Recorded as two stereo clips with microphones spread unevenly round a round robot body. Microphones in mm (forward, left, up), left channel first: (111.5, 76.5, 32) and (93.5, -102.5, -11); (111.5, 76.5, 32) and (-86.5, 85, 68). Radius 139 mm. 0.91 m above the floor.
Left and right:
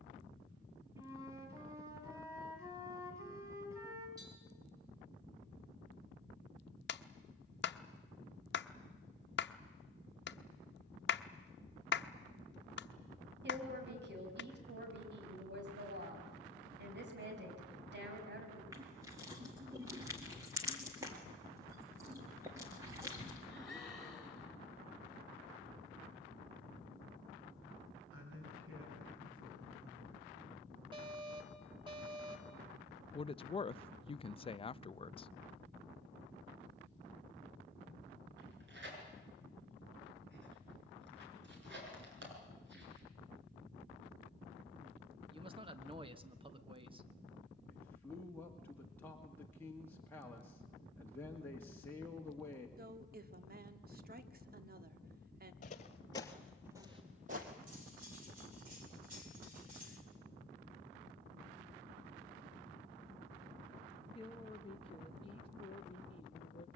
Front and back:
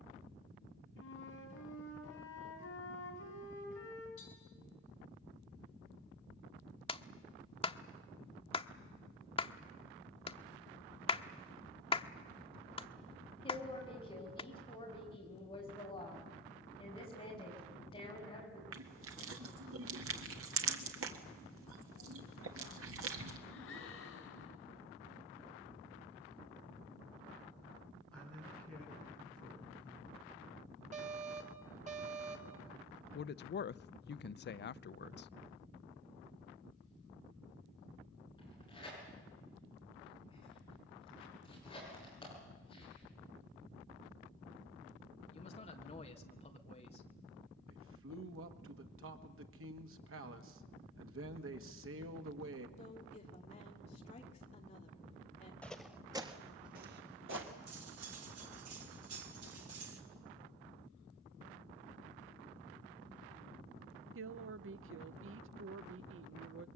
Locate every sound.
1.0 s a flute: 20° right, 6 m
4.2 s tapping: 25° right, 7.5 m
6.9 s a clap: 55° left, 1.0 m
13.4 s a woman speaking: 75° right, 5.5 m
18.7 s crushing: 170° right, 1.6 m
23.5 s a gasp: 5° right, 5.5 m
28.1 s a man speaking: 110° right, 8.5 m
30.9 s an alarm: 130° right, 1.6 m
33.1 s a man speaking: 15° left, 0.5 m
38.4 s tearing paper: 75° right, 6.5 m
45.3 s a man speaking: 50° right, 1.6 m
47.7 s a man speaking: 170° left, 1.7 m
52.8 s a woman speaking: 65° right, 1.7 m
55.6 s footsteps: 90° left, 1.4 m; by 57.5 s 160° right, 2.0 m
57.7 s cutlery clinking: 160° right, 1.5 m
64.2 s a woman speaking: 160° left, 0.7 m